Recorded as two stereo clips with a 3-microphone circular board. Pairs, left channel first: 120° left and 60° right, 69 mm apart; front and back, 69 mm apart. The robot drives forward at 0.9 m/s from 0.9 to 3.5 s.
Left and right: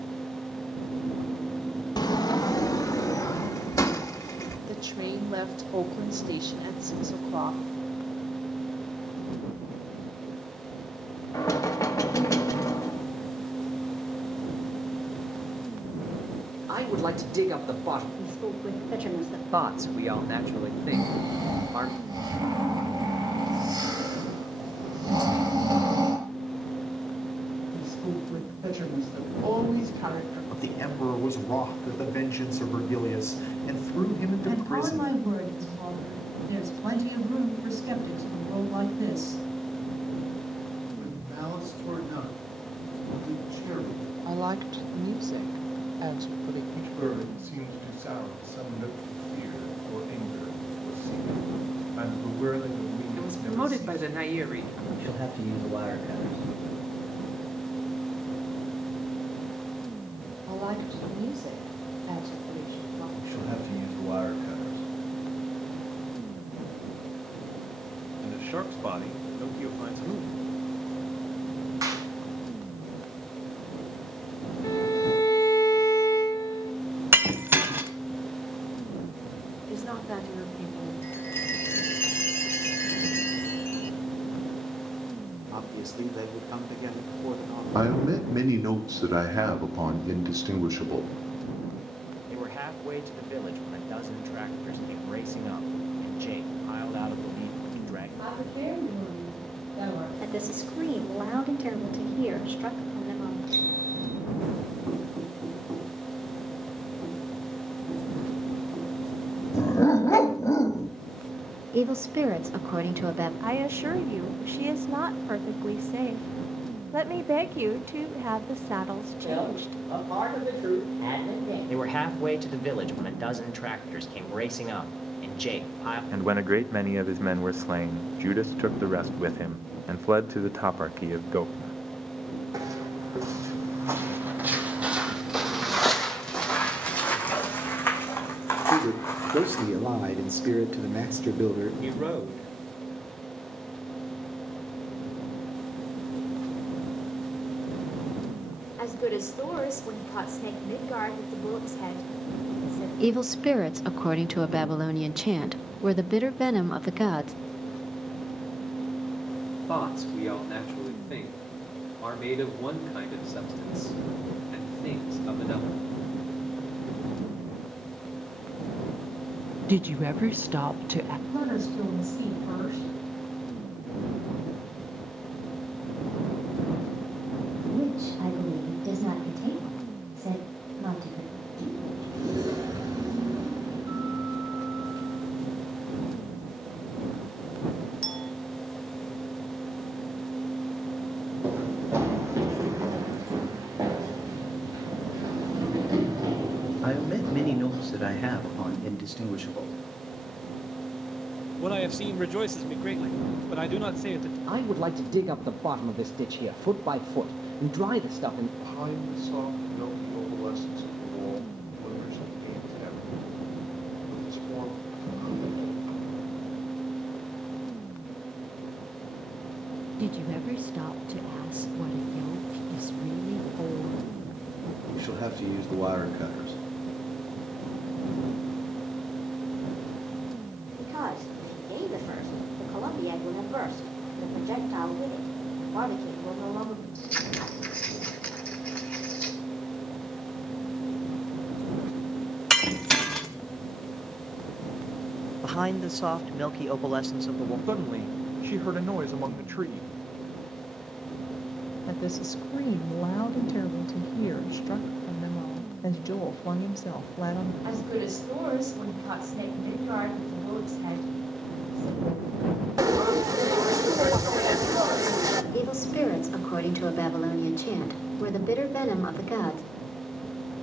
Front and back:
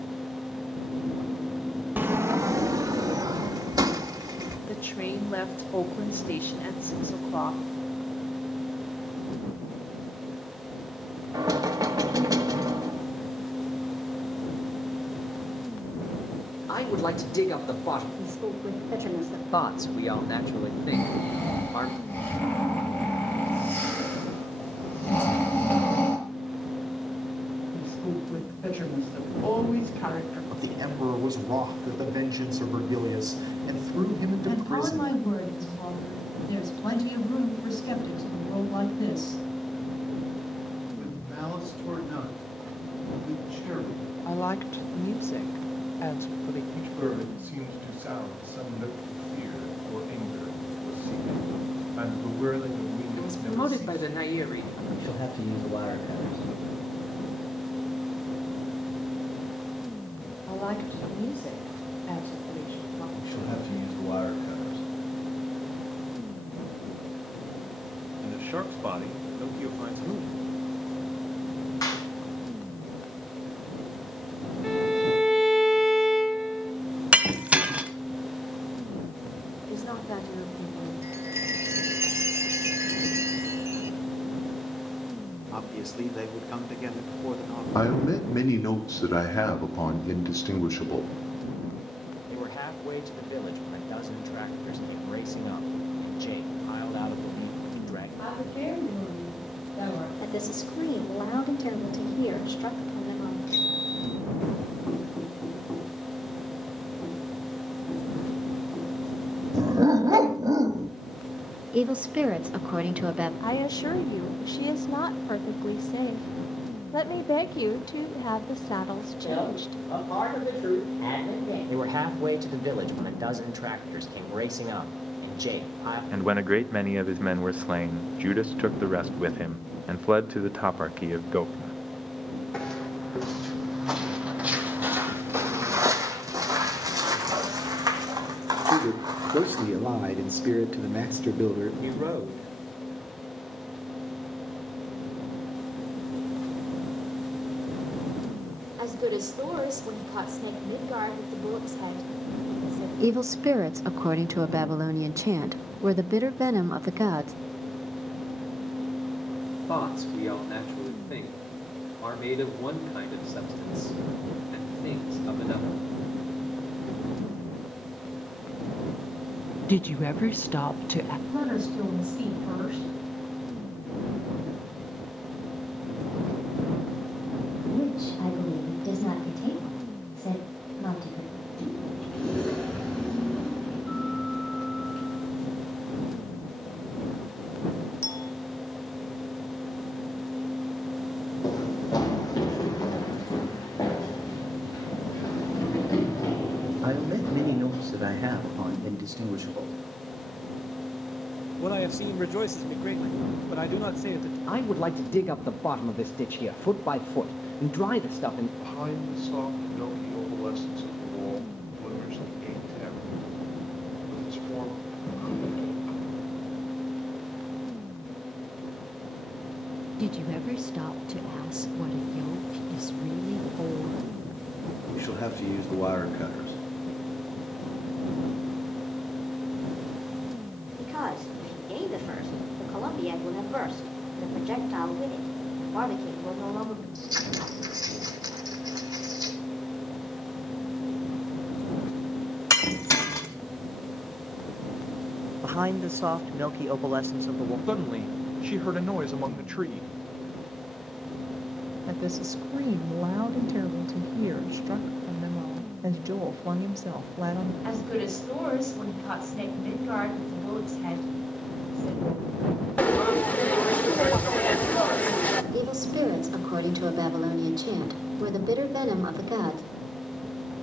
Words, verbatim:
The train left Oakland Station at six o'clock. I would like to dig up the bottom. He spoke with bitterness. The thoughts we all naturally think aren't. He spoke with bitterness that always characterized. But the emperor was wroth at the vengeance of Virgilius and threw him into and prison. And my word, his father, there's plenty of room for skeptics in a world like this. With malice toward none, with charity. I liked music. As for the each bird seemed to sound some note of fear or anger or secret, and the whirling of wings. I was promoted by the Nairi. She'll have to use a wire cutter. I liked music. As for each bird. She'll have to use the wire cutters. In a shark's body, Pinocchio finds whom? Not that your opinion. Obviously, they would come together before the novel. I omit many notes that I have upon indistinguishable. They were halfway to the village when a dozen tractors came racing up, and Jake piled out of the leaf like a dragon. I would very believe that this scream, loud and terrible to hear, struck upon them all. Evil spirits, according to Abeb. I assure you, she is not perfectly safe. Let me beg you to have the saddles changed. Well, a part of the truth had been there. They were halfway to the village when a dozen tractors came racing up, and Jake piled. And when a great many of his men were slain, Judas took the rest with him, and fled to the toparchy of Gokna. Closely allied in spirit to the master builder, he rode. As good as Thor's when he caught Snake Midgard with the bullock's head. Evil spirits, according to a Babylonian chant, were the bitter venom of the gods. Thoughts we all naturally think are made of one kind of substance, and things of another. Did you ever stop to ask? Let us kill and see first. Which, I believe, does not contain one, said Montague. I omit many notes that I have upon indistinguishable. What I have seen rejoices me greatly, but I do not say it. I would like to dig up the bottom of this ditch here, foot by foot, and dry the stuff in. Behind the soft, milky opalescence of the wall glimmers the gate tavern, with its form. Did you ever stop to ask what a yoke is really for? You shall have to use the wire cutters. Because if you gain the first, the Columbiad will have burst, the projectile with it, and Barbicane will no longer be. Behind the soft, milky opalescence of the wall. Suddenly, she heard a noise among the trees. At this, a scream loud and terrible to hear struck from them all, as Joel flung himself flat on the... As good as Thor's when he caught Snake Midgard with the bullock's head. Evil spirits, according to a Babylonian chant, were the bitter venom of the gods.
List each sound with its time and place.
2.0 s a sliding door: 120° left, 0.8 m; by 4.6 s 160° left, 1.9 m
4.7 s a woman speaking: 60° right, 1.5 m
11.3 s knocking: 155° left, 1.6 m
16.7 s a man speaking: 30° right, 3.5 m
18.2 s a woman speaking: 130° right, 3.5 m
19.5 s a man speaking: 20° right, 1.5 m
20.9 s snoring: 65° right, 5 m
27.7 s a woman speaking: 65° right, 7 m
30.5 s a man speaking: 165° left, 3.5 m
34.5 s a woman speaking: 20° right, 6 m
41.0 s a man speaking: 90° right, 8 m
44.2 s a woman speaking: 50° right, 0.9 m
46.7 s a man speaking: 115° right, 5 m
53.1 s a woman speaking: 10° left, 3 m
54.9 s a man speaking: 10° right, 4 m
60.5 s a woman speaking: 60° right, 2 m
63.2 s a man speaking: 25° right, 4 m
68.2 s a man speaking: 120° right, 2 m
71.8 s a clap: 30° right, 6 m
74.6 s a violin: 95° left, 1.7 m
77.1 s breaking glass: 110° right, 1.5 m
79.7 s a woman speaking: 20° left, 3 m
81.0 s a chime: 155° left, 1.1 m
85.5 s a man speaking: 85° right, 2.5 m
87.8 s a man speaking: 35° right, 2.5 m
92.3 s a man speaking: 15° right, 1.8 m
98.2 s a woman speaking: 50° right, 5 m
100.2 s a woman speaking: 5° left, 3 m
103.5 s a bicycle bell: 50° right, 8 m
104.9 s knocking: 90° right, 7.5 m
109.5 s a dog barking: 160° left, 2 m
111.7 s a woman speaking: 110° right, 1.4 m
113.4 s a woman speaking: 10° right, 1.0 m
119.2 s a man speaking: 35° right, 5 m
121.7 s a man speaking: 155° right, 2.5 m
126.1 s a man speaking: 110° right, 0.8 m
132.5 s footsteps: 75° right, 2 m; by 139.7 s 165° left, 3.5 m
138.7 s a man speaking: 120° right, 2 m
141.8 s a man speaking: 130° right, 3 m
148.8 s a woman speaking: 170° left, 3 m
153.0 s a woman speaking: 145° right, 0.8 m
159.7 s a man speaking: 35° left, 2 m
169.7 s a woman speaking: 30° right, 0.6 m
171.3 s a woman speaking: 105° right, 9 m
177.7 s a woman speaking: 40° right, 5.5 m
181.3 s a sliding door: 80° right, 7.5 m
188.0 s a clink: 45° left, 1.6 m
191.4 s running footsteps: straight ahead, 2.5 m; by 197.8 s 45° right, 9.5 m
196.8 s a man speaking: 155° right, 2 m
201.6 s a man speaking: 40° left, 0.7 m
204.5 s a man speaking: 60° right, 0.8 m
208.6 s a man speaking: 80° right, 5 m
215.1 s a drawer: 60° right, 1.9 m
220.0 s a woman speaking: 110° right, 0.8 m
224.9 s a man speaking: 45° right, 3 m
230.8 s a woman speaking: 100° right, 4 m
236.9 s scissors: 170° right, 2.5 m
242.5 s breaking glass: 35° left, 3 m
245.4 s a man speaking: 145° right, 0.6 m
247.7 s a man speaking: 105° right, 1.0 m
251.9 s a woman speaking: 145° left, 1.2 m
257.6 s a woman speaking: 85° right, 7 m
262.8 s frying: 65° right, 1.0 m
265.5 s a woman speaking: 175° left, 3.5 m